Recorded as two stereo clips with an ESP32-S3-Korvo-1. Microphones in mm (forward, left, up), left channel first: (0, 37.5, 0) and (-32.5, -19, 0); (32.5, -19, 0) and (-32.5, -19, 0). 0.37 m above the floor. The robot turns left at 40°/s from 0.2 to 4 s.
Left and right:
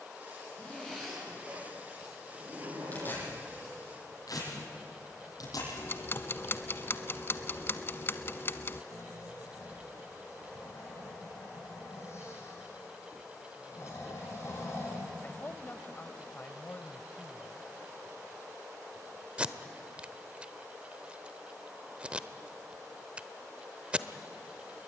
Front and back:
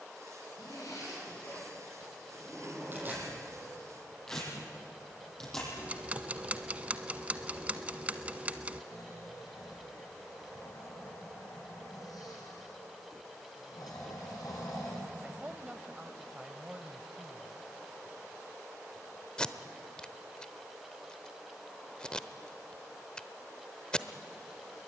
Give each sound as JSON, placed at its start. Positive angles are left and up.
{"t": 0.6, "sound": "a zipper", "azimuth_deg": -10, "distance_m": 8.5}
{"t": 2.9, "sound": "tearing paper", "azimuth_deg": 125, "distance_m": 8.0}
{"t": 5.8, "sound": "ticking", "azimuth_deg": 115, "distance_m": 1.1}
{"t": 8.9, "sound": "snoring", "azimuth_deg": 15, "distance_m": 8.5}
{"t": 15.2, "sound": "a man speaking", "azimuth_deg": 110, "distance_m": 1.4}
{"t": 19.4, "sound": "tape being pulled", "azimuth_deg": -65, "distance_m": 0.9}